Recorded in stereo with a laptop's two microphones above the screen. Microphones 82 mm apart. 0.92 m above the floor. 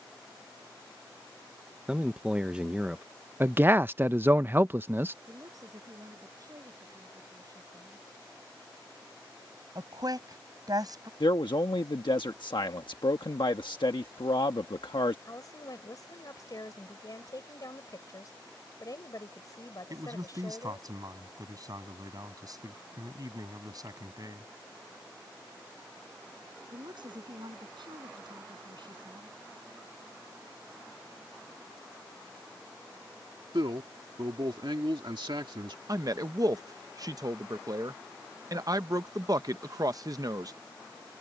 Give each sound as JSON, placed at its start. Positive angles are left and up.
{"t": 1.9, "sound": "a man speaking", "side_deg": -15}
{"t": 3.4, "sound": "a man speaking", "side_deg": -25}
{"t": 5.3, "sound": "a woman speaking", "side_deg": -45}
{"t": 9.8, "sound": "a woman speaking", "side_deg": -50}
{"t": 11.2, "sound": "a man speaking", "side_deg": 70}
{"t": 15.2, "sound": "a woman speaking", "side_deg": 50}
{"t": 19.9, "sound": "a man speaking", "side_deg": -50}
{"t": 26.7, "sound": "a woman speaking", "side_deg": -65}
{"t": 33.5, "sound": "a man speaking", "side_deg": -70}
{"t": 35.9, "sound": "a man speaking", "side_deg": -50}